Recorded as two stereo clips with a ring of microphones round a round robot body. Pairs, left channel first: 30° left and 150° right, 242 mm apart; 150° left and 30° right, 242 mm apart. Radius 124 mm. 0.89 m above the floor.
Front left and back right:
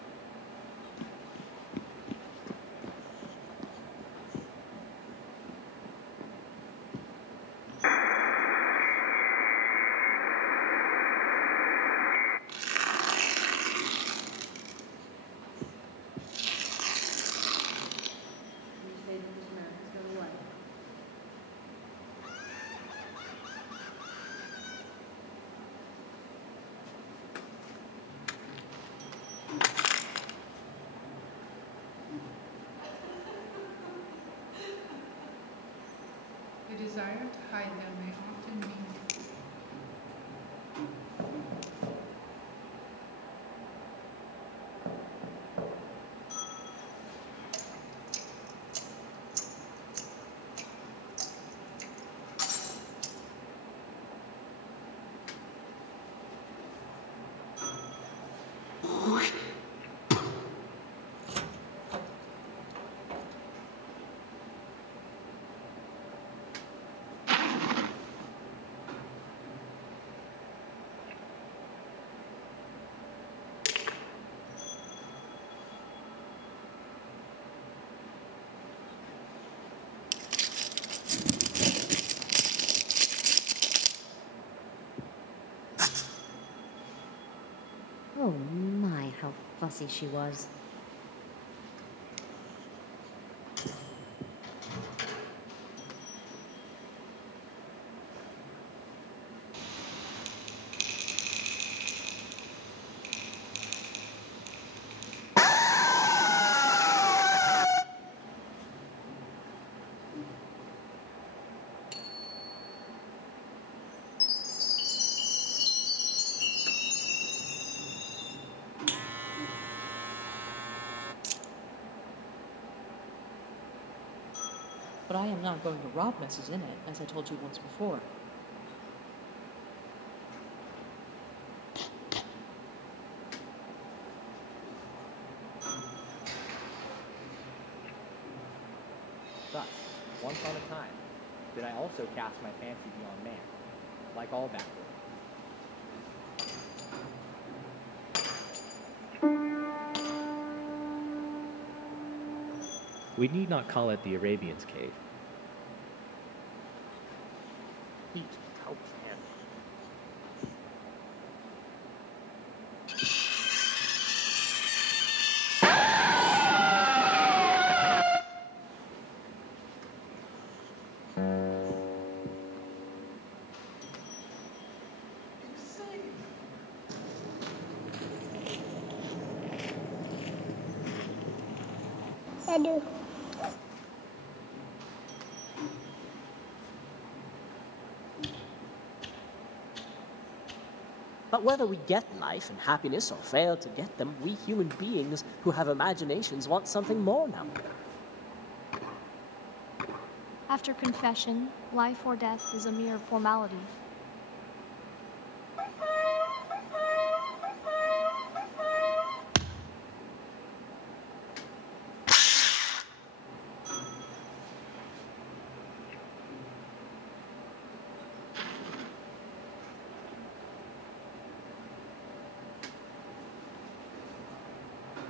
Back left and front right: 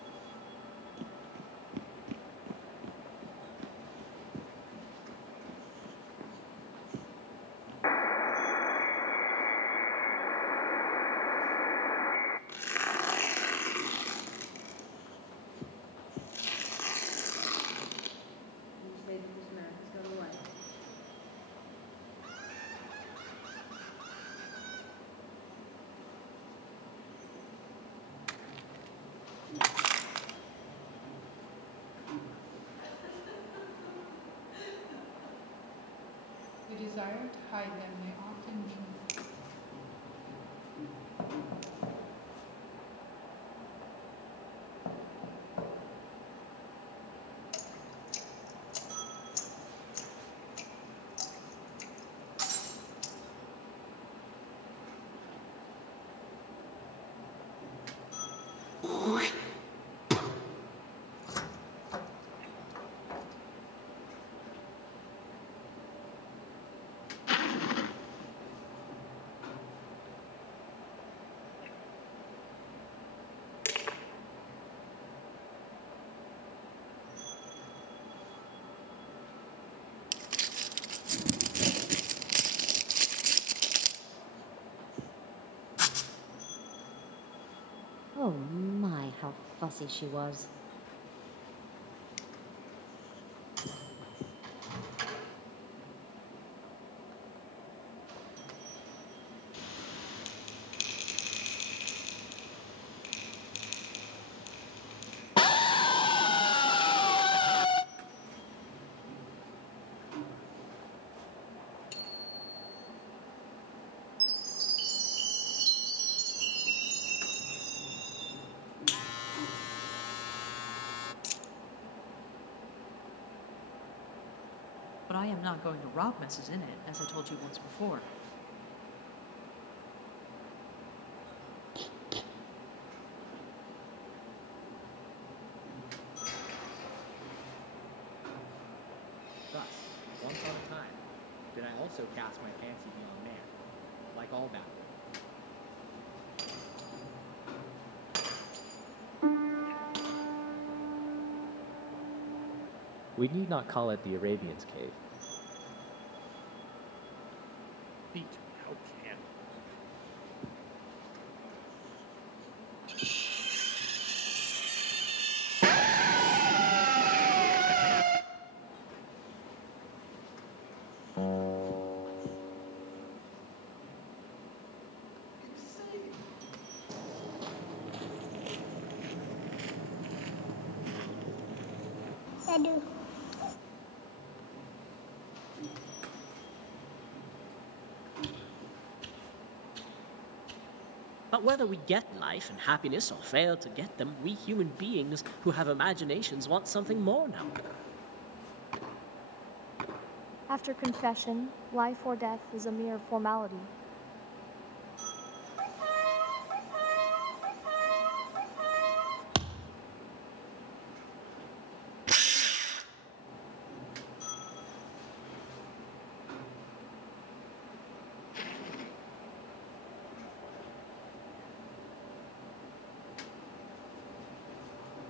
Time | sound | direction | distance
1.0 | footsteps | 30° left | 1.6 m
7.8 | a buzzer | 75° left | 0.5 m
12.5 | tearing paper | 130° right | 2.5 m
18.8 | a woman speaking | 175° right | 2.5 m
22.2 | laughter | 5° right | 6.5 m
28.3 | crushing | 15° right | 1.6 m
32.8 | a giggle | 165° right | 8 m
36.7 | a woman speaking | 100° right | 5 m
39.1 | a finger snap | 25° left | 2.5 m
41.2 | knocking | 170° left | 5 m
47.5 | dripping | 175° left | 3 m
52.4 | breaking glass | straight ahead | 6.5 m
58.8 | throat clearing | 60° left | 2.5 m
61.1 | a cupboard door | 155° right | 0.6 m
67.3 | a zipper | 170° right | 0.9 m
73.7 | crushing | 70° left | 3.5 m
80.1 | crumpling | 90° right | 0.9 m
85.8 | writing | 130° left | 1.2 m
88.2 | a woman speaking | 20° left | 0.9 m
92.2 | a finger snap | 140° left | 0.8 m
93.6 | a microwave | 15° right | 7 m
99.5 | a bell | 170° right | 6 m
105.4 | a scream | 95° left | 0.6 m
111.9 | a bicycle bell | 125° left | 5 m
114.2 | a chime | 20° right | 7 m
118.9 | a buzzer | 130° left | 0.6 m
121.2 | a dropped coin | 175° left | 0.7 m
125.1 | a woman speaking | 140° left | 1.4 m
131.8 | writing | 40° left | 1.2 m
136.2 | a squeak | 150° right | 7 m
139.5 | a man speaking | 50° right | 1.0 m
146.4 | breaking glass | straight ahead | 7.5 m
149.2 | a piano | 50° right | 1.9 m
153.2 | a man speaking | 100° right | 0.5 m
158.1 | a man speaking | 80° right | 1.1 m
162.9 | cutlery clinking | 35° left | 0.6 m
165.6 | a scream | 70° right | 0.6 m
171.2 | a guitar | 85° left | 0.6 m
175.4 | a man speaking | 120° left | 5.5 m
176.9 | footsteps | 105° right | 3 m
182.3 | a child speaking | 125° left | 1.1 m
188.2 | a whoosh | 60° right | 3.5 m
191.3 | a man speaking | 40° right | 0.7 m
197.6 | chopping | 25° right | 8.5 m
200.5 | a woman speaking | 50° left | 0.7 m
205.6 | a violin | 55° right | 0.5 m
209.3 | a thud | 100° right | 0.7 m
212.1 | a drill | 30° left | 0.8 m
218.3 | a zipper | 160° right | 1.3 m